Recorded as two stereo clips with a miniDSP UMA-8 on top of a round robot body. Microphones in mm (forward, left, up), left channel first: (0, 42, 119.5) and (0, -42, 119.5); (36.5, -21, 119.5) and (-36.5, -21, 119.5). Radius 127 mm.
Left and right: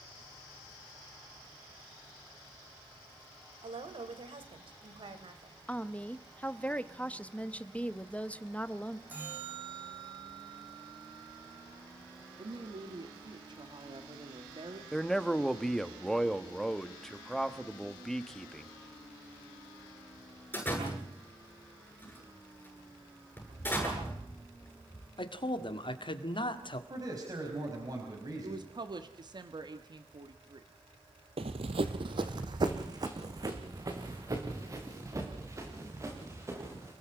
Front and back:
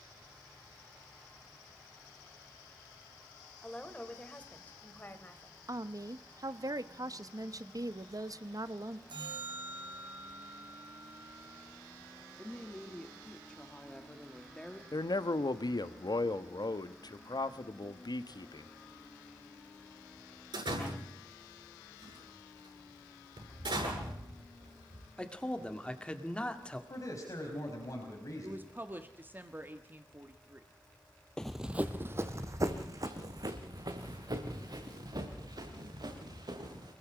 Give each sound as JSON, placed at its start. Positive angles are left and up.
{"t": 3.6, "sound": "a woman speaking", "azimuth_deg": -80, "distance_m": 3.0}
{"t": 5.7, "sound": "a woman speaking", "azimuth_deg": 160, "distance_m": 1.3}
{"t": 9.1, "sound": "a bell", "azimuth_deg": -160, "distance_m": 7.0}
{"t": 12.4, "sound": "a woman speaking", "azimuth_deg": -75, "distance_m": 2.0}
{"t": 14.9, "sound": "a man speaking", "azimuth_deg": 5, "distance_m": 1.2}
{"t": 20.5, "sound": "a door slam", "azimuth_deg": 160, "distance_m": 9.5}
{"t": 25.2, "sound": "a man speaking", "azimuth_deg": 75, "distance_m": 2.0}
{"t": 26.9, "sound": "a man speaking", "azimuth_deg": -45, "distance_m": 4.5}
{"t": 28.4, "sound": "a woman speaking", "azimuth_deg": -120, "distance_m": 1.5}
{"t": 31.4, "sound": "running footsteps", "azimuth_deg": -80, "distance_m": 1.1}